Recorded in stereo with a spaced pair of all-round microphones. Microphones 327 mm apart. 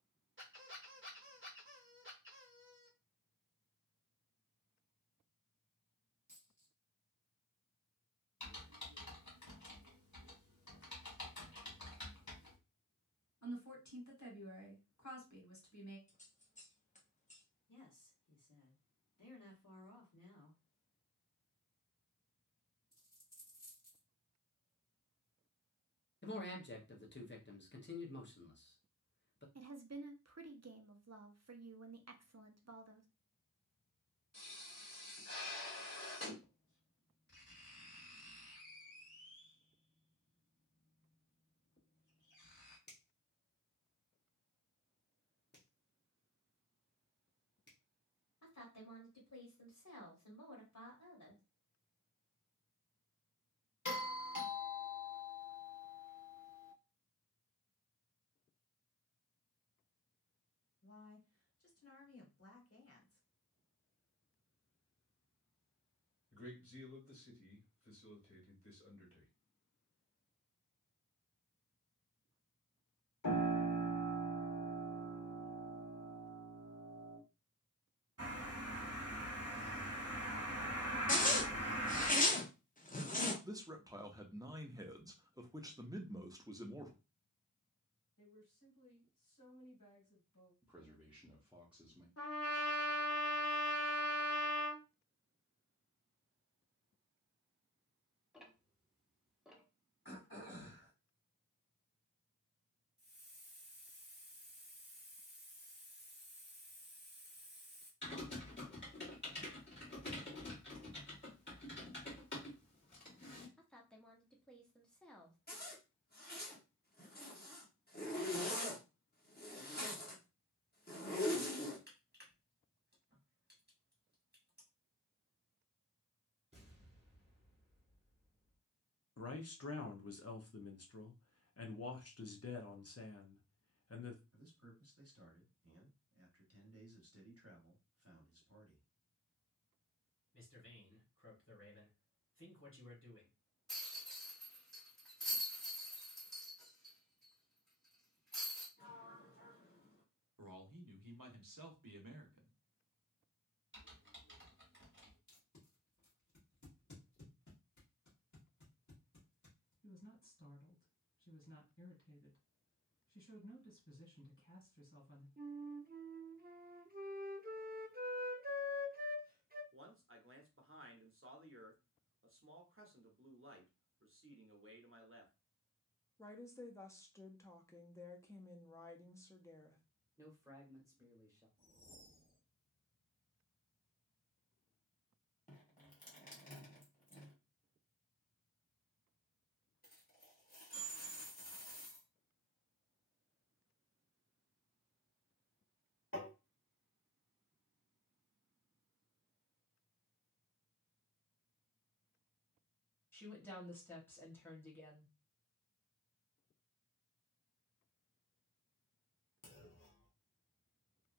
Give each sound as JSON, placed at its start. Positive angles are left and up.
{"t": 0.4, "sound": "a squeak", "side_deg": -35, "distance_m": 1.4}
{"t": 6.3, "sound": "a dropped coin", "side_deg": -5, "distance_m": 1.9}
{"t": 8.4, "sound": "typing on a keyboard", "side_deg": 60, "distance_m": 1.3}
{"t": 13.4, "sound": "a woman speaking", "side_deg": 55, "distance_m": 1.2}
{"t": 16.1, "sound": "scissors", "side_deg": 20, "distance_m": 0.6}
{"t": 17.7, "sound": "a woman speaking", "side_deg": 75, "distance_m": 1.2}
{"t": 22.9, "sound": "a dropped coin", "side_deg": 30, "distance_m": 1.7}
{"t": 26.2, "sound": "a man speaking", "side_deg": 35, "distance_m": 0.7}
{"t": 29.6, "sound": "a woman speaking", "side_deg": -55, "distance_m": 0.5}
{"t": 34.3, "sound": "a pop", "side_deg": 25, "distance_m": 1.9}
{"t": 36.4, "sound": "writing", "side_deg": 30, "distance_m": 1.8}
{"t": 42.9, "sound": "a finger snap", "side_deg": 30, "distance_m": 0.9}
{"t": 48.4, "sound": "a woman speaking", "side_deg": 70, "distance_m": 1.3}
{"t": 53.9, "sound": "a doorbell", "side_deg": 65, "distance_m": 0.9}
{"t": 60.8, "sound": "a woman speaking", "side_deg": 45, "distance_m": 1.0}
{"t": 66.3, "sound": "a man speaking", "side_deg": 45, "distance_m": 1.5}
{"t": 73.2, "sound": "a piano", "side_deg": 85, "distance_m": 1.2}
{"t": 78.2, "sound": "a bird", "side_deg": -45, "distance_m": 1.4}
{"t": 81.1, "sound": "a zipper", "side_deg": 25, "distance_m": 0.6}
{"t": 83.4, "sound": "a man speaking", "side_deg": -10, "distance_m": 0.5}
{"t": 88.2, "sound": "a woman speaking", "side_deg": 80, "distance_m": 1.7}
{"t": 90.6, "sound": "a man speaking", "side_deg": -5, "distance_m": 0.7}
{"t": 92.2, "sound": "a trumpet", "side_deg": 45, "distance_m": 0.8}
{"t": 98.3, "sound": "ticking", "side_deg": 0, "distance_m": 0.6}
{"t": 100.0, "sound": "throat clearing", "side_deg": 35, "distance_m": 1.7}
{"t": 103.0, "sound": "a hiss", "side_deg": -30, "distance_m": 0.8}
{"t": 108.0, "sound": "typing on a keyboard", "side_deg": 35, "distance_m": 1.5}
{"t": 113.6, "sound": "a woman speaking", "side_deg": 5, "distance_m": 0.6}
{"t": 115.5, "sound": "a zipper", "side_deg": 30, "distance_m": 1.0}
{"t": 121.9, "sound": "crushing", "side_deg": -30, "distance_m": 1.4}
{"t": 126.5, "sound": "an explosion", "side_deg": -20, "distance_m": 1.0}
{"t": 129.2, "sound": "a man speaking", "side_deg": 50, "distance_m": 0.6}
{"t": 134.3, "sound": "a man speaking", "side_deg": -45, "distance_m": 1.0}
{"t": 140.3, "sound": "a man speaking", "side_deg": 40, "distance_m": 1.6}
{"t": 143.7, "sound": "a rattle", "side_deg": 0, "distance_m": 1.0}
{"t": 148.8, "sound": "a sliding door", "side_deg": 30, "distance_m": 1.1}
{"t": 150.4, "sound": "a man speaking", "side_deg": -80, "distance_m": 0.8}
{"t": 153.7, "sound": "typing on a keyboard", "side_deg": -35, "distance_m": 1.3}
{"t": 155.3, "sound": "tape being pulled", "side_deg": 60, "distance_m": 1.2}
{"t": 159.8, "sound": "a woman speaking", "side_deg": 40, "distance_m": 1.7}
{"t": 165.4, "sound": "a flute", "side_deg": -30, "distance_m": 0.5}
{"t": 169.7, "sound": "a man speaking", "side_deg": -40, "distance_m": 0.7}
{"t": 176.2, "sound": "a woman speaking", "side_deg": 10, "distance_m": 0.5}
{"t": 180.2, "sound": "a man speaking", "side_deg": -10, "distance_m": 0.9}
{"t": 181.6, "sound": "a whoosh", "side_deg": -40, "distance_m": 1.0}
{"t": 185.5, "sound": "dripping", "side_deg": 25, "distance_m": 1.1}
{"t": 189.8, "sound": "a dropped coin", "side_deg": 30, "distance_m": 1.3}
{"t": 196.1, "sound": "tapping", "side_deg": 40, "distance_m": 1.8}
{"t": 203.1, "sound": "a woman speaking", "side_deg": 5, "distance_m": 1.1}
{"t": 209.4, "sound": "a clunk", "side_deg": 75, "distance_m": 0.7}